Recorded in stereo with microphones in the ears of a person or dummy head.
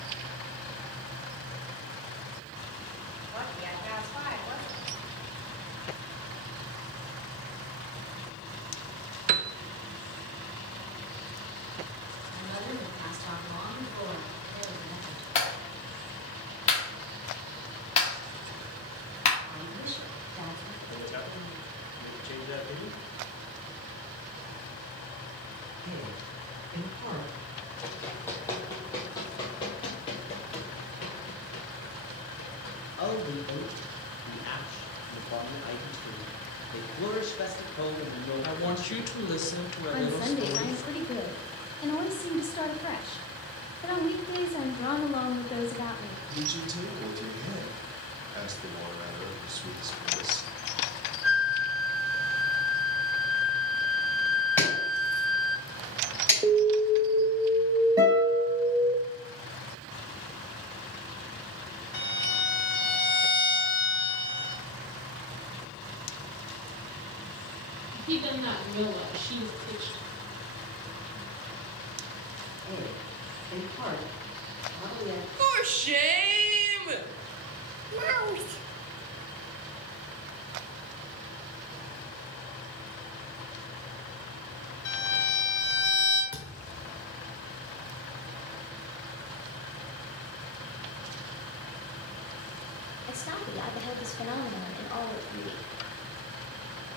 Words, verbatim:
I want you to listen to a little story. On Sundays, I'm pretty good, and always seem to start afresh. But on weekdays, I'm drawn along with those about me. Did you take what you had? Asked the water out of the sweetest voice. He does not realize she is pitched. Hey, in part, probably that. For shame! Mouse! At Stoppy, I beheld this phenomenon in all its beauty.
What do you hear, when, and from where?
3.3 s a woman speaking: centre (ahead or behind), 3.5 m
9.3 s a piano: 45° right (ahead or behind), 0.5 m
12.3 s a woman speaking: 55° right (ahead or behind), 3 m
15.3 s a clap: 35° left (ahead or behind), 2 m
19.5 s a woman speaking: 10° right (ahead or behind), 4 m
20.8 s a man speaking: 70° left (ahead or behind), 1.8 m
25.8 s a man speaking: 55° right (ahead or behind), 3 m
27.8 s running footsteps: 10° left (ahead or behind), 2.5 m; by 32.8 s 55° left (ahead or behind), 2 m
33.0 s a man speaking: 70° left (ahead or behind), 0.8 m
38.4 s a woman speaking: 70° left (ahead or behind), 1.5 m
39.9 s a woman speaking: 25° left (ahead or behind), 1.1 m
46.3 s a man speaking: 25° right (ahead or behind), 1.6 m
51.2 s a flute: centre (ahead or behind), 0.6 m
54.6 s chopping: 10° left (ahead or behind), 4 m
56.4 s an alarm: 20° right (ahead or behind), 0.6 m
58.0 s a guitar: 20° right (ahead or behind), 3.5 m
61.9 s a violin: 60° left (ahead or behind), 1.4 m
67.9 s a woman speaking: 45° right (ahead or behind), 2.5 m
72.7 s a man speaking: 15° right (ahead or behind), 3 m
75.4 s a shout: 45° right (ahead or behind), 0.9 m
77.9 s a child speaking: 40° right (ahead or behind), 0.5 m
84.8 s a violin: 70° left (ahead or behind), 2.5 m
86.3 s a thud: 15° left (ahead or behind), 1.5 m
93.1 s a woman speaking: 50° left (ahead or behind), 1.6 m